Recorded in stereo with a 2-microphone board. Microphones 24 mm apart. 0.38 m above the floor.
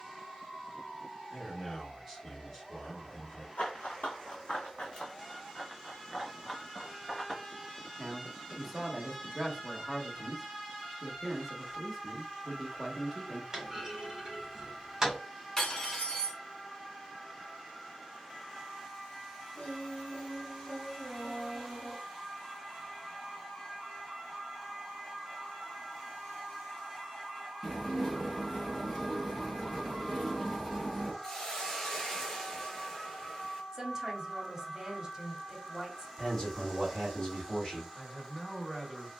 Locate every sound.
1.3 s a man speaking: 15° left (ahead or behind), 1.7 m
3.6 s running footsteps: 70° left (ahead or behind), 1.0 m; by 7.4 s 10° left (ahead or behind), 2 m
8.0 s a man speaking: 10° left (ahead or behind), 1.0 m
13.5 s a clunk: 20° right (ahead or behind), 1.4 m
15.6 s cutlery clinking: 30° left (ahead or behind), 1.9 m
19.6 s singing: 80° left, 1.1 m
27.6 s dishes clattering: 10° left (ahead or behind), 2.5 m
31.2 s a hiss: 15° left (ahead or behind), 1.4 m
33.7 s a woman speaking: 15° right (ahead or behind), 1.2 m
36.2 s a man speaking: 25° left (ahead or behind), 2.5 m
38.0 s a man speaking: 35° left (ahead or behind), 1.2 m